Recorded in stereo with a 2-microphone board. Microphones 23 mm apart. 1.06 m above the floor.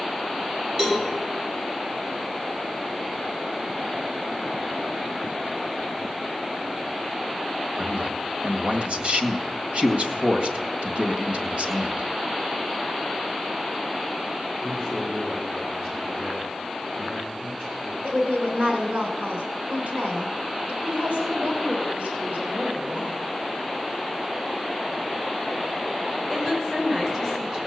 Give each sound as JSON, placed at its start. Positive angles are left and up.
{"t": 0.8, "sound": "a cowbell", "side_deg": -40, "distance_m": 4.5}
{"t": 7.8, "sound": "a man speaking", "side_deg": -70, "distance_m": 1.8}
{"t": 14.6, "sound": "a man speaking", "side_deg": -40, "distance_m": 3.5}
{"t": 18.0, "sound": "a woman speaking", "side_deg": -80, "distance_m": 3.5}
{"t": 20.8, "sound": "a woman speaking", "side_deg": -80, "distance_m": 4.0}
{"t": 26.3, "sound": "a woman speaking", "side_deg": -35, "distance_m": 6.5}